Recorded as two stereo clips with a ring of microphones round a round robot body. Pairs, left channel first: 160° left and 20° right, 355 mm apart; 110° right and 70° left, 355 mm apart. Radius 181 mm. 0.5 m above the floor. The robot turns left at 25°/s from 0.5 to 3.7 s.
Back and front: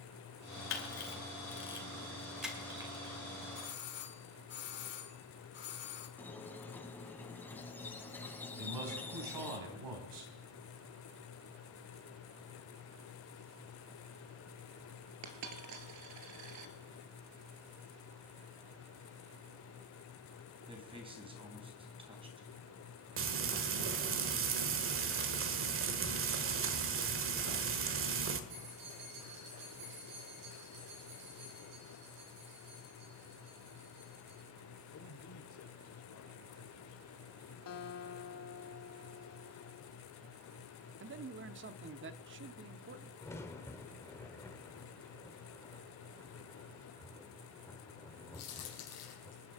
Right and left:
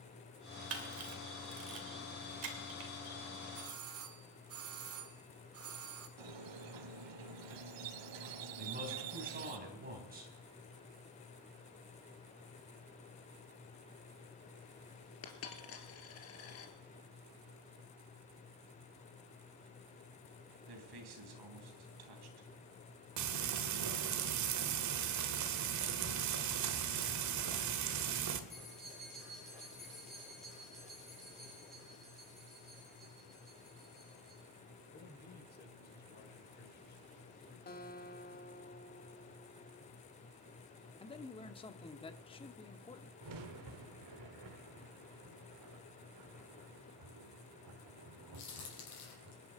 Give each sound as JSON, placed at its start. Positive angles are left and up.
{"t": 0.7, "sound": "a camera shutter", "azimuth_deg": 110, "distance_m": 2.5}
{"t": 3.5, "sound": "a doorbell", "azimuth_deg": 110, "distance_m": 2.0}
{"t": 6.2, "sound": "a squeak", "azimuth_deg": 75, "distance_m": 1.4}
{"t": 8.6, "sound": "a man speaking", "azimuth_deg": 5, "distance_m": 4.5}
{"t": 15.2, "sound": "a dropped coin", "azimuth_deg": -60, "distance_m": 1.7}
{"t": 20.7, "sound": "a man speaking", "azimuth_deg": 55, "distance_m": 3.5}
{"t": 23.2, "sound": "frying", "azimuth_deg": 30, "distance_m": 1.3}
{"t": 28.5, "sound": "keys jangling", "azimuth_deg": -25, "distance_m": 8.5}
{"t": 34.9, "sound": "a man speaking", "azimuth_deg": -170, "distance_m": 3.0}
{"t": 37.7, "sound": "a guitar", "azimuth_deg": -170, "distance_m": 1.2}
{"t": 41.0, "sound": "a man speaking", "azimuth_deg": -50, "distance_m": 0.8}
{"t": 43.2, "sound": "a crack", "azimuth_deg": 75, "distance_m": 1.5}
{"t": 48.3, "sound": "a crack", "azimuth_deg": -155, "distance_m": 5.5}